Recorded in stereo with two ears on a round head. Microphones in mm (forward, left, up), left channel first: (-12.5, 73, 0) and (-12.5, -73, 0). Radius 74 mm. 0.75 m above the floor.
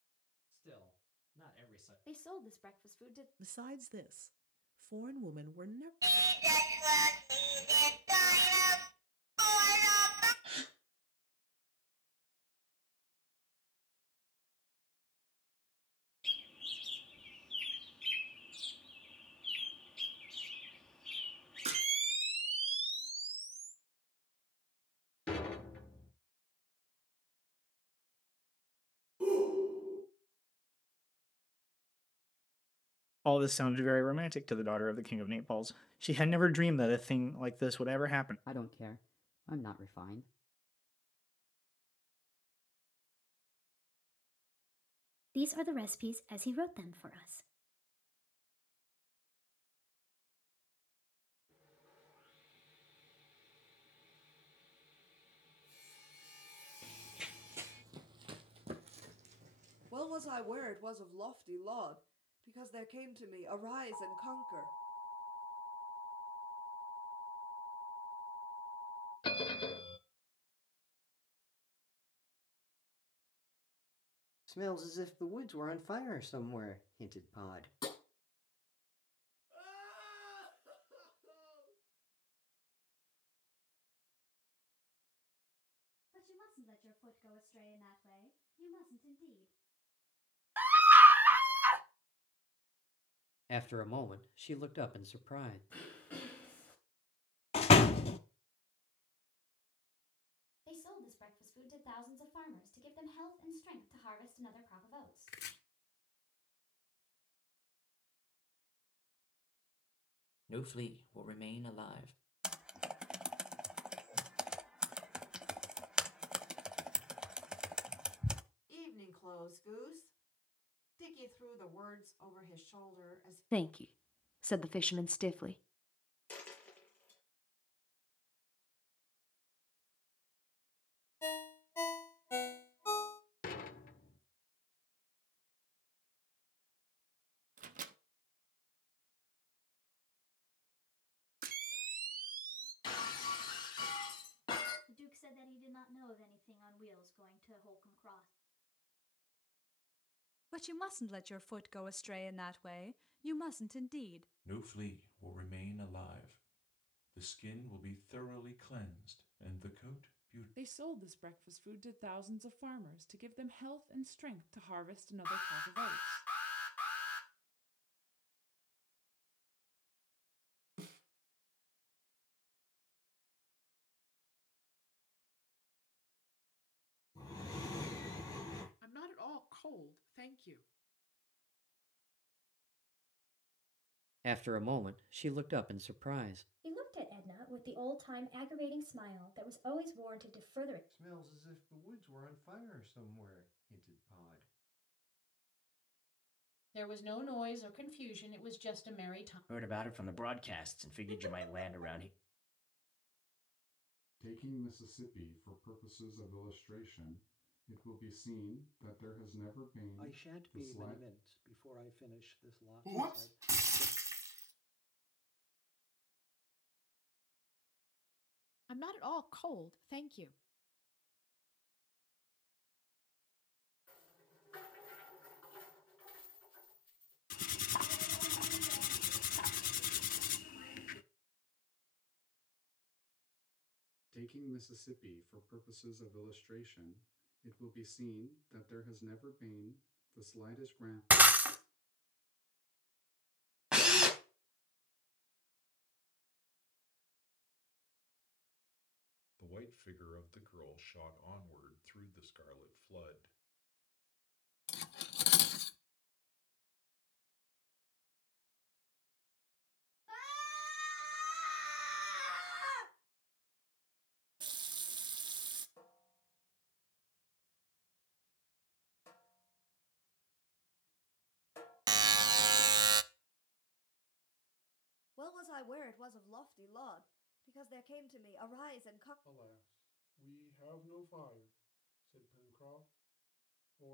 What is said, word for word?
Still, not every such... They sold this breakfast food to... Besides this, foreign women were never... All this sounded very romantic to the daughter of the King of Naples. She had never dreamed that a thing like this would ever happen. I don't care. I'm not refined. These are the recipes as he wrote them for us. Well was I where it was of lofty laud, because there came to me, arise and conquer. Smells as if the woods were on fire somewhere, hinted Pod. But you mustn't let your foot go astray in that way. You mustn't indeed. After a moment, she looked up in surprise. They sold this breakfast food to thousands of farmers to give them health and strength to harvest another crop of oats. No flea will remain alive. Evening clothes, Goose. Dickie threw the words over his shoulder as... Thank you, said the fisherman stiffly. The Duke said that he did not know of anything on wheels going to Holcombe Cross. But you mustn't let your foot go astray in that way. You mustn't indeed. No flea will remain alive. The skin will be thoroughly cleansed, and the coat beautiful. They sold this breakfast food to thousands of farmers to give them health and strength to harvest another crop of oats. Not at all cold, thank you. After a moment, she looked up in surprise. He looked at Edna with the old-time aggravating smile that was always warranted to further it. Smells as if the woods were on fire somewhere, hinted Pod. There was no noise or confusion, it was just a merry time. Heard about it from the broadcasts and figured you might land around here. Taking Mississippi for purposes of illustration, it will be seen that there has never been... I shan't be many minutes before I finish this lot. What? I'm not at all cold, thank you. Taking Mississippi for purposes of illustration, it will be seen that there has never been the slightest ground. The white figure of the girl shot onward through the scarlet flood. Well was I where it was of lofty laud, because there came to me, arise and come. Alas, we have no fire, said Pencroft.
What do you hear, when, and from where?
0.5 s a man speaking: 10° right (ahead or behind), 9 m; by 2.0 s centre (ahead or behind), 8 m
2.1 s a woman speaking: 5° left (ahead or behind), 2 m
3.4 s a woman speaking: 55° right (ahead or behind), 0.8 m
6.0 s singing: 20° right (ahead or behind), 0.8 m
10.4 s a gasp: 35° right (ahead or behind), 3 m
16.2 s a bird: 5° left (ahead or behind), 1.3 m
21.6 s a camera shutter: 40° right (ahead or behind), 2.5 m
25.3 s dishes clattering: 5° left (ahead or behind), 8.5 m
29.2 s a shout: 10° right (ahead or behind), 3.5 m
33.2 s a man speaking: centre (ahead or behind), 0.5 m
38.5 s a man speaking: 20° left (ahead or behind), 0.6 m
45.4 s a woman speaking: 10° right (ahead or behind), 1.1 m
51.5 s sawing: 5° right (ahead or behind), 8.5 m
56.8 s running footsteps: 10° left (ahead or behind), 0.9 m; by 60.7 s 50° right (ahead or behind), 2.5 m
59.9 s a woman speaking: 35° right (ahead or behind), 1.6 m
63.9 s an alarm: 10° right (ahead or behind), 6 m
69.2 s a bell: 30° left (ahead or behind), 0.8 m
74.5 s a man speaking: 20° left (ahead or behind), 1.8 m
77.8 s tapping: 20° left (ahead or behind), 7 m
79.5 s crying: 10° right (ahead or behind), 6.5 m
86.1 s a woman speaking: 10° left (ahead or behind), 5.5 m
90.6 s a scream: 10° right (ahead or behind), 0.7 m
93.5 s a man speaking: 45° left (ahead or behind), 1.6 m
95.7 s throat clearing: 10° left (ahead or behind), 3.5 m
97.5 s a door slam: 35° left (ahead or behind), 1.1 m
100.7 s a woman speaking: 25° left (ahead or behind), 5 m
105.3 s chopping: 70° left (ahead or behind), 2 m
110.5 s a man speaking: 40° left (ahead or behind), 2 m
112.4 s typing on a keyboard: 5° right (ahead or behind), 0.8 m
118.7 s a woman speaking: 15° left (ahead or behind), 7 m
123.5 s a woman speaking: 10° left (ahead or behind), 0.8 m
126.3 s a dropped coin: 10° left (ahead or behind), 5 m
131.2 s a ringtone: 15° left (ahead or behind), 1.5 m
133.4 s dishes clattering: 55° left (ahead or behind), 1.7 m
137.6 s a microwave: 50° right (ahead or behind), 1.0 m
141.4 s a camera shutter: 55° right (ahead or behind), 1.1 m
142.8 s breaking glass: 25° left (ahead or behind), 3.5 m
144.9 s a woman speaking: 5° left (ahead or behind), 7.5 m
150.5 s a woman speaking: 5° left (ahead or behind), 0.7 m
154.4 s a man speaking: 35° left (ahead or behind), 3 m
160.6 s a woman speaking: 45° right (ahead or behind), 1.1 m
165.2 s an alarm: 10° left (ahead or behind), 2.5 m
170.8 s a snare drum: 60° right (ahead or behind), 2 m
177.2 s breathing: 20° left (ahead or behind), 8 m
178.8 s a woman speaking: 65° left (ahead or behind), 1.6 m
184.2 s a man speaking: 45° right (ahead or behind), 0.7 m
186.6 s a woman speaking: 25° right (ahead or behind), 3 m
190.9 s a man speaking: 5° right (ahead or behind), 4 m
196.7 s a woman speaking: 35° left (ahead or behind), 4 m
199.5 s a man speaking: 5° left (ahead or behind), 1.4 m
201.1 s a giggle: 80° right, 1.9 m
204.2 s a man speaking: 30° left (ahead or behind), 5 m
210.0 s a man speaking: 5° left (ahead or behind), 2.0 m
212.8 s breaking glass: 20° right (ahead or behind), 1.9 m
218.7 s a woman speaking: 30° left (ahead or behind), 0.6 m
223.9 s a rattle: 10° left (ahead or behind), 9.5 m
227.3 s cutlery clinking: 55° left (ahead or behind), 0.9 m
234.1 s a man speaking: 5° left (ahead or behind), 9 m
241.1 s breaking glass: 10° right (ahead or behind), 1.8 m
243.7 s a drill: 5° right (ahead or behind), 4 m
249.4 s a man speaking: 55° left (ahead or behind), 2.5 m
254.7 s cutlery clinking: 70° left (ahead or behind), 0.6 m
260.1 s a shout: centre (ahead or behind), 7.5 m
264.4 s a running tap: 30° right (ahead or behind), 0.8 m
265.8 s a cupboard door: 15° left (ahead or behind), 3.5 m
271.9 s a buzzer: 25° right (ahead or behind), 0.5 m
275.2 s a woman speaking: 25° left (ahead or behind), 1.5 m
279.2 s a man speaking: 30° left (ahead or behind), 4 m